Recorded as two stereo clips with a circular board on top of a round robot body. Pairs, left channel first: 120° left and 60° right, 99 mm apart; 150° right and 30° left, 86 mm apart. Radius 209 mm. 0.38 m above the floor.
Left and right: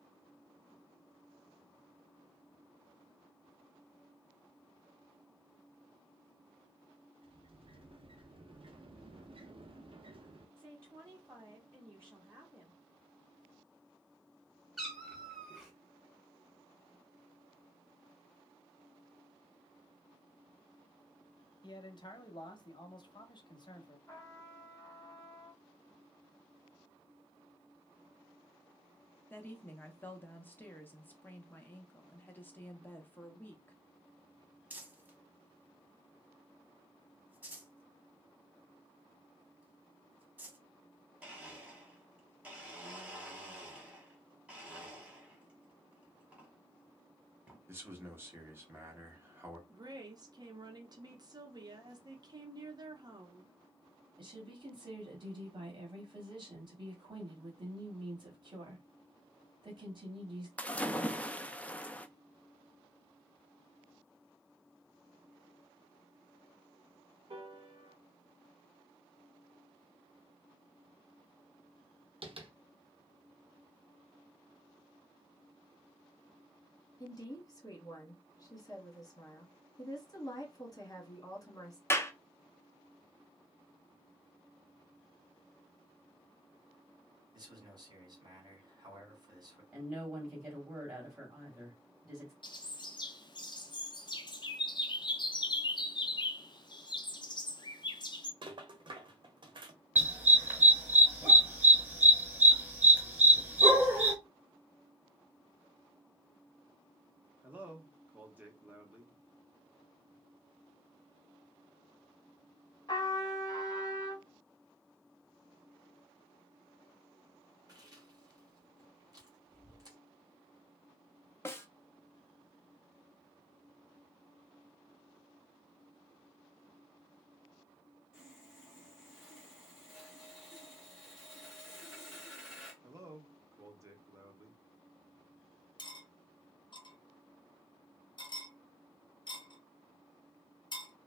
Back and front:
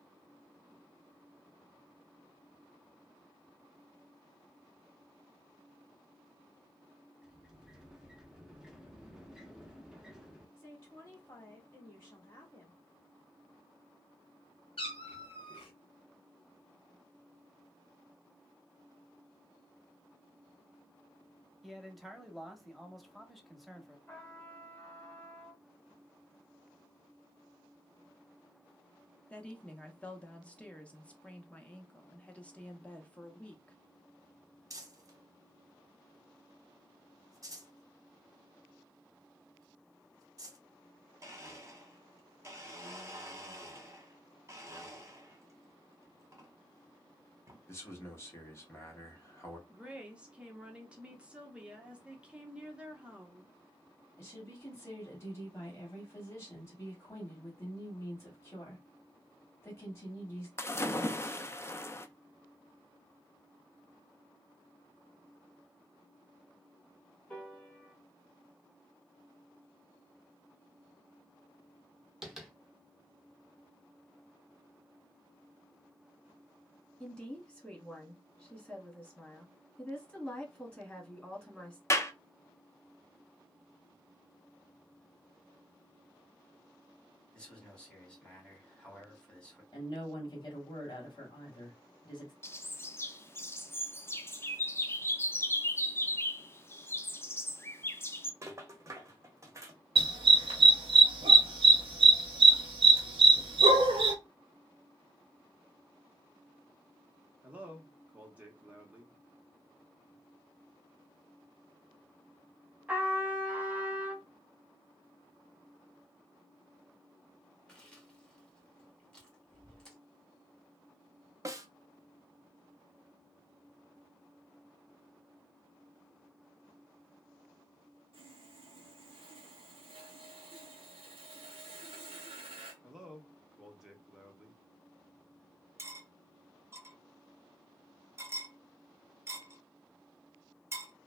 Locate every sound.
7.2 s a sliding door: 55° right, 0.7 m
10.6 s a woman speaking: 110° right, 1.5 m
14.8 s a cat meowing: 145° right, 0.8 m
21.6 s a man speaking: 120° left, 1.0 m
24.1 s a trumpet: 155° left, 1.5 m
29.3 s a woman speaking: 155° left, 0.9 m
34.7 s crumpling: 10° left, 1.3 m
41.2 s a blender: 10° left, 1.5 m
47.7 s a man speaking: 115° right, 1.3 m
49.7 s a woman speaking: 45° right, 0.9 m
54.2 s a woman speaking: 95° right, 1.4 m
60.6 s a splash: 175° right, 0.6 m
67.3 s a piano: 80° right, 1.3 m
72.2 s tapping: 55° right, 1.0 m
77.0 s a woman speaking: 140° left, 1.7 m
81.9 s a clap: 170° left, 0.7 m
87.3 s a man speaking: 75° right, 1.8 m
89.7 s a woman speaking: 130° right, 1.4 m
92.4 s a bird: 150° left, 0.6 m
98.4 s a rattle: 25° right, 0.9 m
100.0 s a dog barking: 15° left, 0.7 m
107.4 s a man speaking: 15° right, 1.1 m
112.9 s a trumpet: 95° left, 1.0 m
117.7 s chewing: 75° right, 1.7 m
121.5 s a snare drum: 65° left, 0.8 m
128.1 s sawing: 25° left, 0.5 m
132.8 s a man speaking: 50° right, 1.1 m
135.8 s cutlery clinking: 85° left, 0.8 m